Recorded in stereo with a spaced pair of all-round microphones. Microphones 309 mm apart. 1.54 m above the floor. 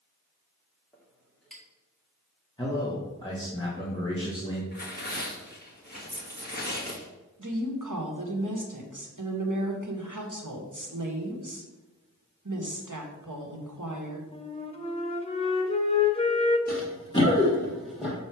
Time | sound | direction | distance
0.9 | a clink | centre (ahead or behind) | 2.0 m
2.6 | a man speaking | 15° left (ahead or behind) | 2 m
4.7 | tearing paper | 30° left (ahead or behind) | 2.0 m
6.1 | keys jangling | 40° right (ahead or behind) | 1.1 m
7.4 | a woman speaking | 75° right (ahead or behind) | 1.5 m
14.3 | a flute | 20° left (ahead or behind) | 1.0 m
16.7 | running footsteps | 30° left (ahead or behind) | 2.0 m